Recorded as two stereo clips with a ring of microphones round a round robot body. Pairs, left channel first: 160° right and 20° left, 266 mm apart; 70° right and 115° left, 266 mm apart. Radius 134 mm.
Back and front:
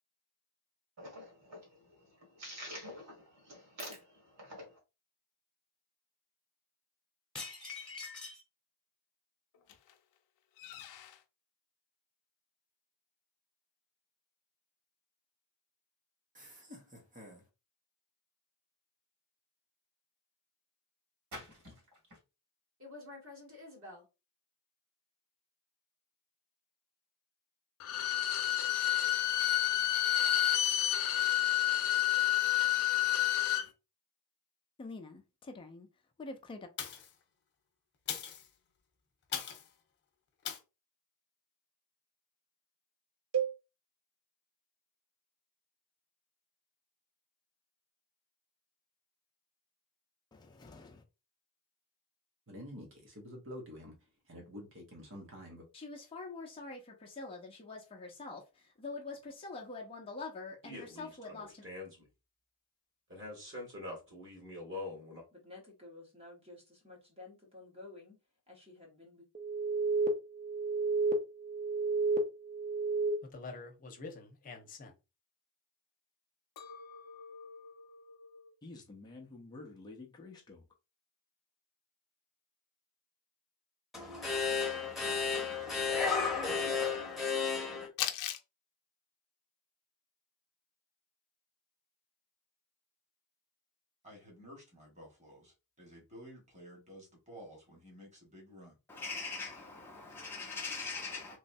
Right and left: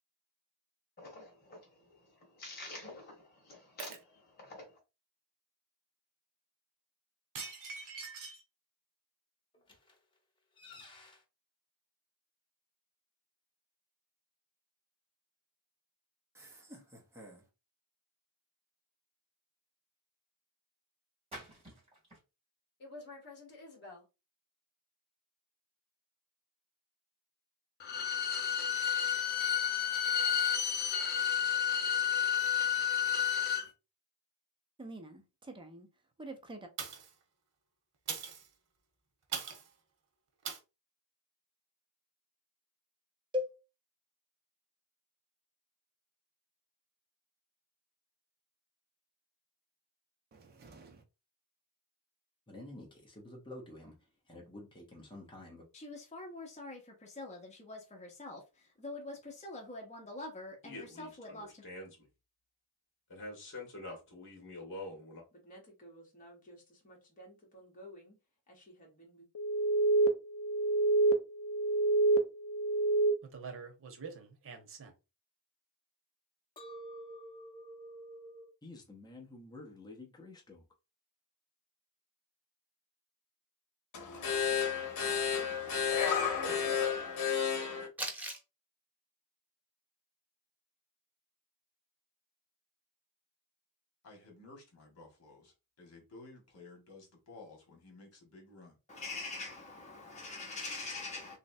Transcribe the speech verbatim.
It was my present to Isabel. Selena, tittering, would have cleared up. But in any case, it was a blow to him, and it would take him some time. She was far more sorry for Priscilla than she was for herself, though it was Priscilla who had won the lover, and he herself who had lost him. He understands me, and has sense enough to leave me alone when I... But Nettica was now just as much bent upon going as she had been before. But the letter was written and sent. He is the man who murdered Lady Greystoke. I had nursed my buffaloes, as a billiard player does the balls when he makes a big run.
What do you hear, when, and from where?
1.0 s a splash: 10° right, 1.5 m
3.8 s a dropped coin: 90° left, 0.7 m
7.3 s dishes clattering: 115° left, 1.5 m
9.5 s a squeak: 140° right, 0.6 m
16.4 s laughter: 40° left, 1.0 m
21.3 s a splash: 40° left, 1.9 m
22.8 s a woman speaking: 20° right, 1.6 m
27.8 s a violin: 120° right, 0.6 m
34.8 s a woman speaking: 160° left, 0.5 m
36.8 s a pop: 150° left, 0.8 m
43.3 s a cowbell: 40° left, 0.5 m
50.3 s a cupboard door: 135° left, 0.5 m
52.5 s a man speaking: straight ahead, 0.9 m
55.7 s a woman speaking: 105° right, 0.8 m
60.6 s a man speaking: 25° right, 1.6 m
65.3 s a woman speaking: 30° right, 1.3 m
69.3 s an alarm: 40° right, 0.5 m
73.2 s a man speaking: 145° left, 0.9 m
76.6 s a clink: 140° right, 0.7 m
78.6 s a man speaking: 110° right, 0.7 m
83.9 s an alarm: 65° right, 1.0 m
88.0 s crumpling: 165° right, 0.6 m
94.0 s a man speaking: 40° right, 1.5 m
98.9 s a bird: 85° right, 1.0 m